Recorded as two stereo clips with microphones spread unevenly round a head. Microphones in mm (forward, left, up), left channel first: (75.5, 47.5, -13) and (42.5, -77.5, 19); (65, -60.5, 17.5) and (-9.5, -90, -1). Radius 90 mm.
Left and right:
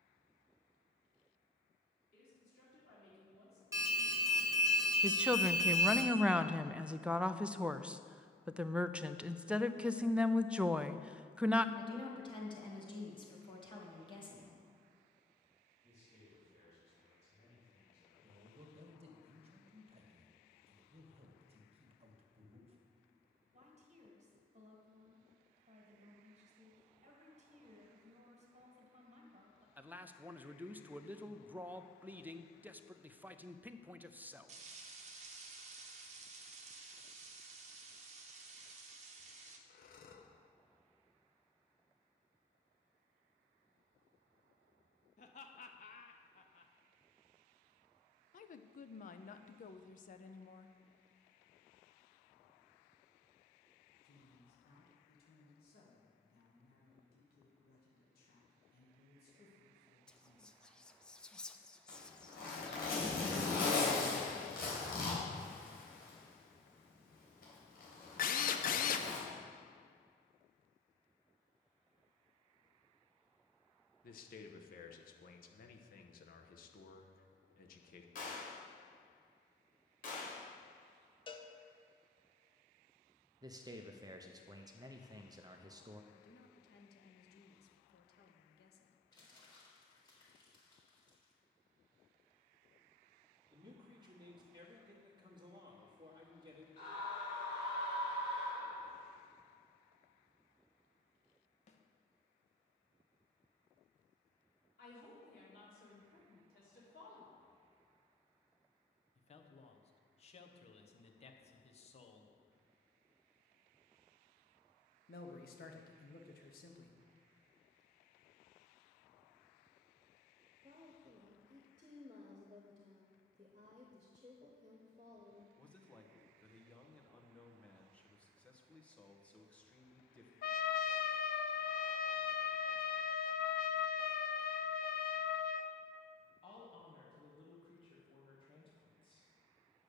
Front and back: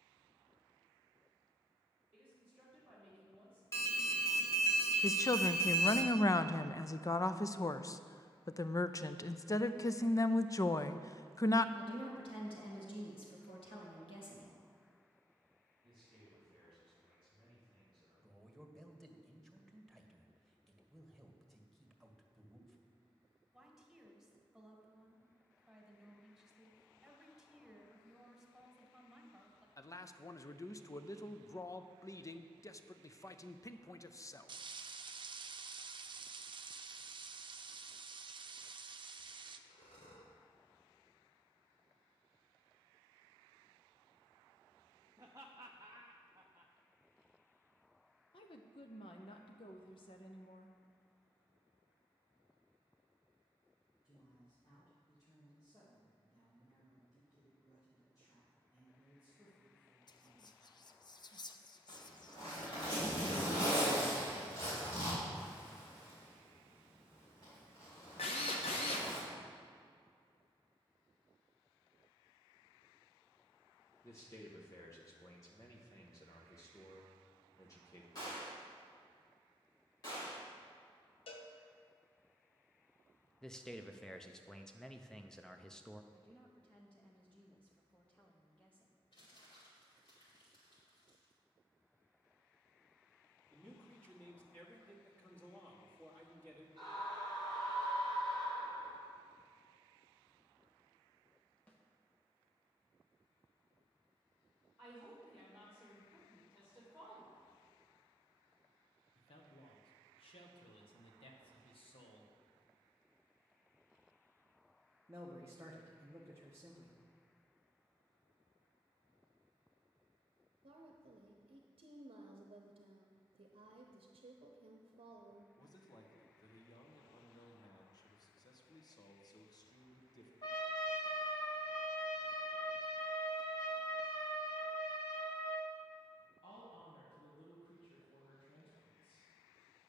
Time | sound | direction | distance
2.1 | a woman speaking | 115° left | 3 m
3.7 | an alarm | 35° right | 1.9 m
5.0 | a woman speaking | 25° right | 0.5 m
11.8 | a woman speaking | 20° left | 2.5 m
15.8 | a man speaking | 135° left | 3 m
18.2 | a man speaking | 65° right | 1.9 m
23.5 | a woman speaking | 75° right | 2 m
29.8 | a man speaking | 30° right | 0.6 m
34.5 | frying | 130° right | 0.6 m
39.7 | breathing | 65° left | 1.1 m
45.2 | laughter | 125° left | 0.7 m
48.3 | a woman speaking | 45° left | 0.7 m
54.0 | a man speaking | 90° left | 1.6 m
60.1 | whispering | 10° right | 0.8 m
61.9 | a zipper | 70° left | 3.5 m
68.2 | a drill | 60° left | 0.7 m
74.0 | a man speaking | 70° left | 1.0 m
78.2 | a gunshot | 60° left | 2.5 m
81.3 | a cowbell | 20° left | 1.0 m
83.4 | a man speaking | 55° right | 0.6 m
86.1 | a woman speaking | 100° left | 0.9 m
89.1 | crumpling | 15° left | 4.5 m
93.5 | a man speaking | 50° right | 1.6 m
96.8 | a scream | 140° left | 3.5 m
101.7 | a snare drum | 65° left | 0.9 m
104.8 | a woman speaking | 120° left | 2.5 m
109.2 | a man speaking | 35° left | 1.2 m
115.1 | a man speaking | 120° left | 0.9 m
120.6 | a woman speaking | 170° right | 0.8 m
125.6 | a man speaking | 10° right | 1.4 m
130.4 | a trumpet | 65° left | 0.6 m
136.4 | a woman speaking | 25° left | 2 m